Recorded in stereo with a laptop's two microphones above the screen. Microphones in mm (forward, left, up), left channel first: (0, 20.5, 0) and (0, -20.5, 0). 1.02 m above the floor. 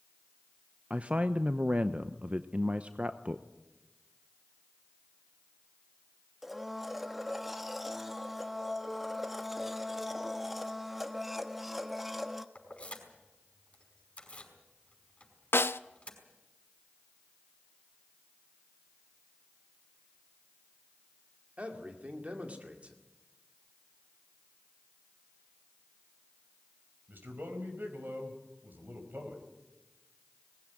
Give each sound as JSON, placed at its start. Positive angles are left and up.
{"t": 0.9, "sound": "a woman speaking", "side_deg": -35, "distance_m": 0.7}
{"t": 6.4, "sound": "a blender", "side_deg": -5, "distance_m": 1.2}
{"t": 12.6, "sound": "keys jangling", "side_deg": 25, "distance_m": 5.0}
{"t": 15.5, "sound": "a snare drum", "side_deg": 70, "distance_m": 0.6}
{"t": 21.6, "sound": "a man speaking", "side_deg": -30, "distance_m": 2.0}
{"t": 27.1, "sound": "a man speaking", "side_deg": -55, "distance_m": 4.5}